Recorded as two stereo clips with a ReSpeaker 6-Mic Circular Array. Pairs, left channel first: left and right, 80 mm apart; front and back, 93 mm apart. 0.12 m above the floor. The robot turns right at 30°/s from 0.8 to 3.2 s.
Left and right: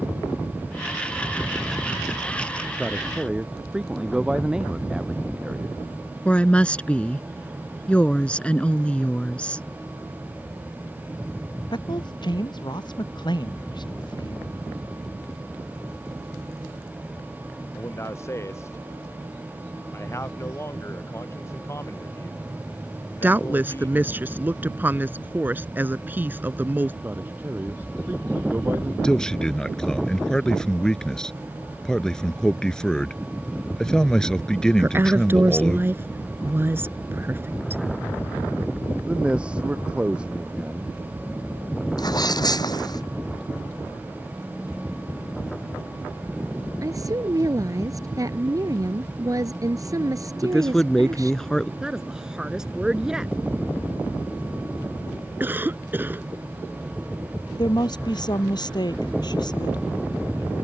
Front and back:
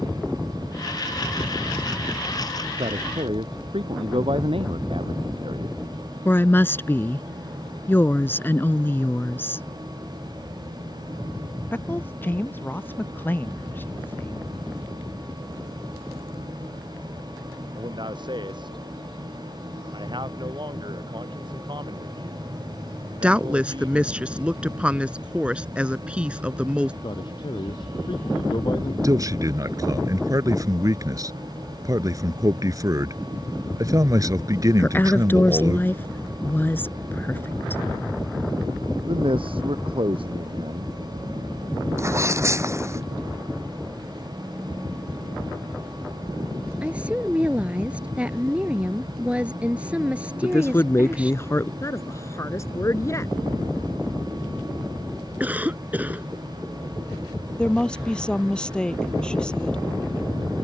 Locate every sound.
2.8 s a man speaking: straight behind; by 5.8 s 170° right
6.2 s a woman speaking: 35° left
11.7 s a woman speaking: 70° left
17.8 s a man speaking: 145° left
23.2 s a woman speaking: 115° right
27.0 s a man speaking: 25° right
29.0 s a man speaking: 170° left
34.8 s a woman speaking: 50° right
39.1 s a man speaking: 165° right
42.0 s a sneeze: 125° left
46.8 s a woman speaking: 105° right
50.4 s a man speaking: 15° left
51.8 s a woman speaking: 15° right
55.4 s a cough: 125° right
57.6 s a woman speaking: 80° left